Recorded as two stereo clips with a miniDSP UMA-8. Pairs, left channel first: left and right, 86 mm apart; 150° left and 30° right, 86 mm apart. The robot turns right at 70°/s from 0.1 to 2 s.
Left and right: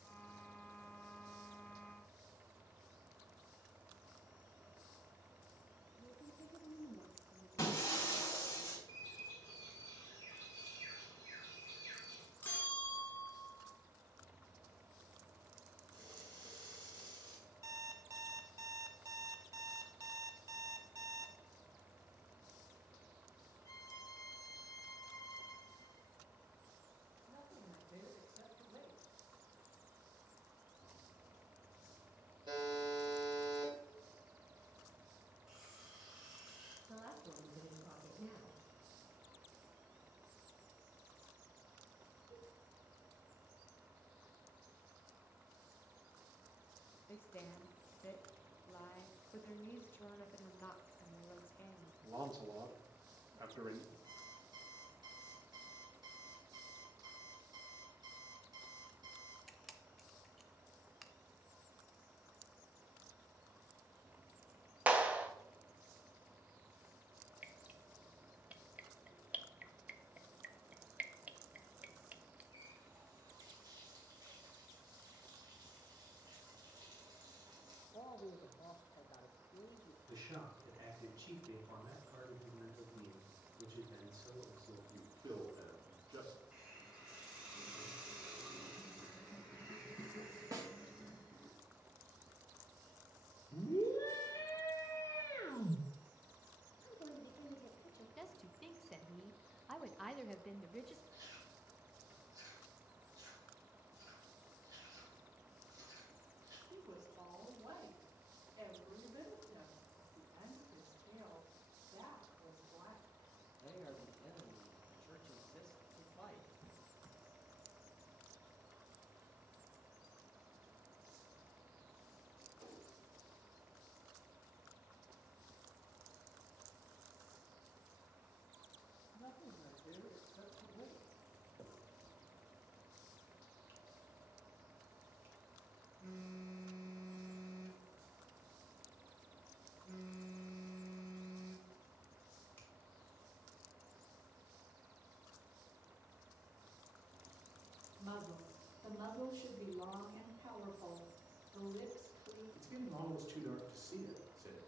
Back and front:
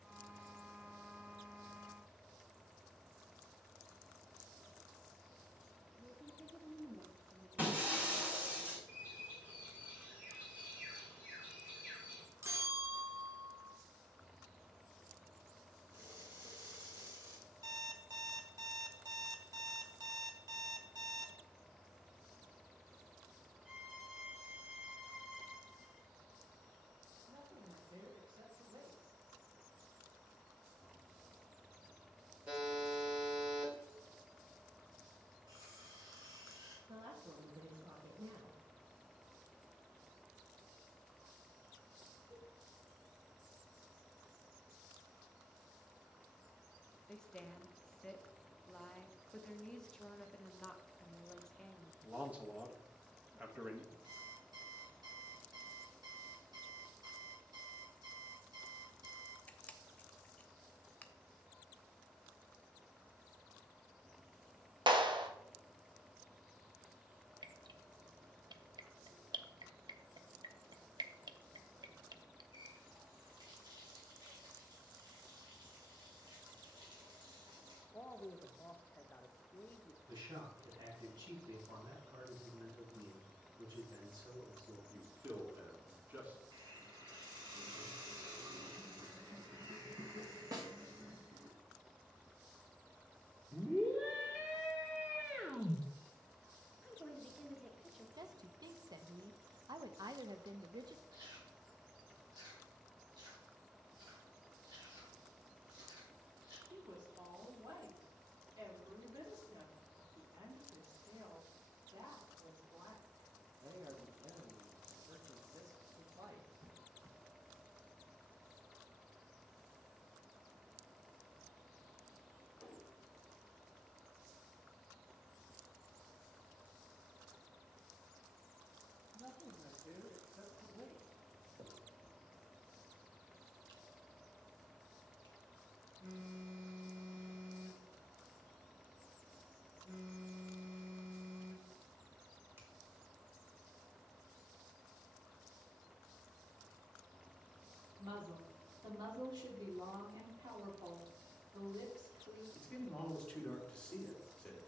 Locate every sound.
6.0 s a woman speaking: 60° left, 1.1 m
7.6 s breaking glass: 40° left, 2.5 m
8.9 s a bird: 40° left, 3 m
12.4 s a bell: 25° left, 1.0 m
15.9 s crushing: 80° right, 3.5 m
17.6 s an alarm clock: 55° right, 0.8 m
23.6 s a violin: 45° left, 1.1 m
27.3 s a man speaking: 45° right, 1.9 m
32.5 s a buzzer: 105° right, 2.5 m
35.5 s cutlery clinking: 10° right, 3 m
36.9 s a woman speaking: 20° right, 1.1 m
42.3 s a cowbell: 85° right, 4 m
47.1 s a woman speaking: 75° left, 0.8 m
52.0 s a man speaking: 100° right, 1.4 m
54.0 s an alarm clock: 65° right, 2 m
59.5 s a camera shutter: straight behind, 0.7 m
64.9 s a clap: 20° right, 0.8 m
67.4 s dripping: 20° right, 0.5 m
72.5 s a running tap: 60° right, 2.5 m
77.9 s a man speaking: 85° left, 0.7 m
80.1 s a man speaking: 55° right, 4 m
84.9 s a man speaking: 95° right, 2 m
86.5 s a hiss: 15° right, 3.5 m
90.5 s a snare drum: 55° right, 1.5 m
93.5 s a scream: 40° left, 1.9 m
96.8 s a woman speaking: 60° left, 1.3 m
98.2 s a woman speaking: straight ahead, 0.7 m
101.1 s chewing: 55° right, 3 m
106.7 s a woman speaking: 60° right, 3 m
113.6 s a man speaking: 10° left, 1.6 m
116.6 s a squeak: 30° right, 1.0 m
122.5 s a whoosh: 120° right, 2.0 m
129.1 s a man speaking: 40° left, 1.2 m
131.6 s a finger snap: 30° right, 1.2 m
136.0 s a phone buzzing: 50° right, 2 m
142.6 s a finger snap: 30° left, 3 m
148.0 s a woman speaking: 55° right, 2.5 m
152.5 s a man speaking: 135° right, 1.8 m